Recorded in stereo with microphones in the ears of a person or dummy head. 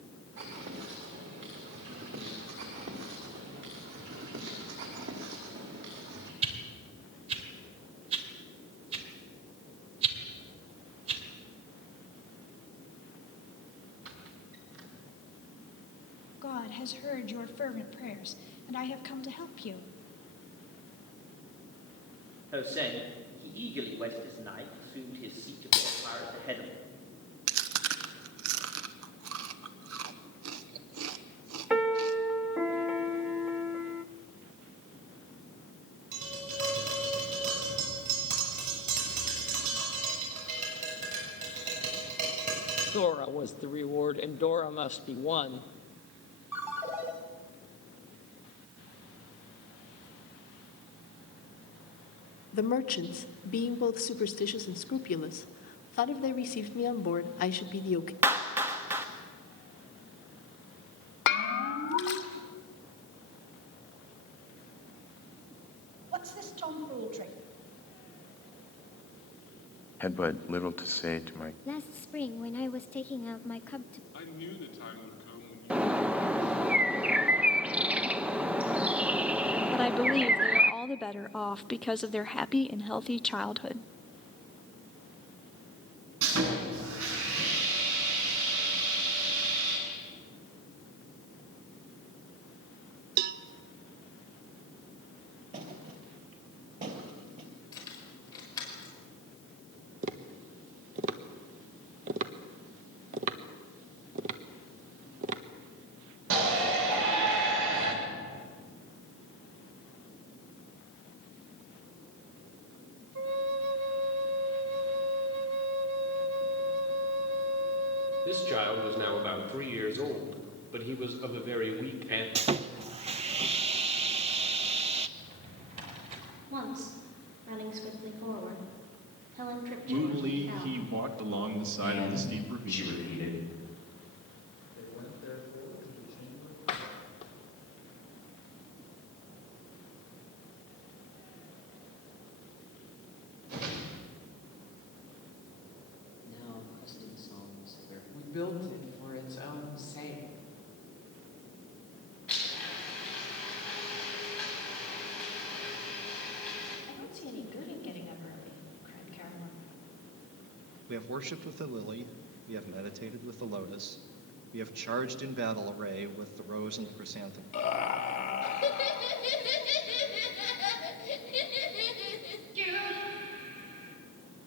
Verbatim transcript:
God has heard your fervent prayers, and I have come to help you. So saying, he eagerly whetted his knife through to his seat of the fire at the head of him. Dora was the reward, and Dora must be won. The merchants, being both superstitious and scrupulous, thought if they received me on board, I should be the okay. What's this tomfoolery? Had but little to say to my... Last spring, when I was taking out my cub to... I knew the time would come when you... But I believe they are all the better off because of their happy and healthy childhood. This child was now about three years old, but he was of a very weak and... Once, running swiftly forward, Helen tripped... Moodily, he walked along the side and of the steep ravine. She repeated. Built it for its own sake. I don't see any good in getting up early, cried Caroline. We have worshipped with the lily, we have meditated with the lotus, we have charged in battle array with the rose and the chrysanthemum.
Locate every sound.
0.4 s footsteps: 70° right (ahead or behind), 8.5 m; by 6.3 s 65° right (ahead or behind), 4.5 m
6.4 s a whoosh: 35° right (ahead or behind), 2 m
14.1 s a squeak: 65° right (ahead or behind), 4 m
16.4 s a woman speaking: 50° left (ahead or behind), 1.9 m
22.5 s a man speaking: 10° right (ahead or behind), 4.5 m
25.7 s breaking glass: 65° left (ahead or behind), 5.5 m
27.5 s chewing: 90° right, 1.1 m
31.7 s a piano: 5° right (ahead or behind), 0.9 m
36.1 s tapping: 40° right (ahead or behind), 7.5 m
42.9 s a woman speaking: 35° left (ahead or behind), 0.7 m
46.5 s a ringtone: 10° right (ahead or behind), 3 m
52.5 s a woman speaking: 45° left (ahead or behind), 1.1 m
58.2 s a clap: 15° right (ahead or behind), 1.7 m
61.3 s a bell: 65° left (ahead or behind), 2.5 m
66.1 s a woman speaking: 45° right (ahead or behind), 2.5 m
70.0 s a man speaking: 5° left (ahead or behind), 0.7 m
71.7 s a woman speaking: 10° left (ahead or behind), 0.7 m
74.1 s a man speaking: 65° left (ahead or behind), 3.5 m
75.7 s a bird: 5° right (ahead or behind), 0.6 m
79.7 s a woman speaking: 5° left (ahead or behind), 0.6 m
86.2 s sawing: 70° right (ahead or behind), 8.5 m
93.2 s a cowbell: 45° right (ahead or behind), 0.6 m
95.5 s a thud: 45° right (ahead or behind), 3.5 m
97.7 s keys jangling: 20° left (ahead or behind), 5 m
100.0 s tapping: 40° right (ahead or behind), 1.3 m
106.3 s a shout: 65° right (ahead or behind), 7.5 m
113.2 s a flute: 70° right (ahead or behind), 1.1 m
118.2 s a man speaking: 10° right (ahead or behind), 4 m
122.3 s sawing: 35° right (ahead or behind), 0.7 m
125.2 s a drawer: 35° right (ahead or behind), 4.5 m
126.5 s a woman speaking: 40° right (ahead or behind), 5.5 m
129.9 s a man speaking: 80° right, 3 m
131.7 s a man speaking: 20° left (ahead or behind), 9.5 m
134.8 s a man speaking: 70° left (ahead or behind), 7 m
136.7 s a door slam: 35° left (ahead or behind), 3.5 m
143.5 s a whoosh: 50° right (ahead or behind), 7.5 m
146.2 s a man speaking: 25° left (ahead or behind), 3 m
148.1 s a woman speaking: 25° left (ahead or behind), 5.5 m
152.3 s a blender: 5° left (ahead or behind), 10 m
156.9 s a woman speaking: 45° left (ahead or behind), 5.5 m
160.9 s a man speaking: 65° right (ahead or behind), 1.4 m
167.5 s laughter: 40° left (ahead or behind), 3.5 m
172.6 s singing: 35° right (ahead or behind), 5 m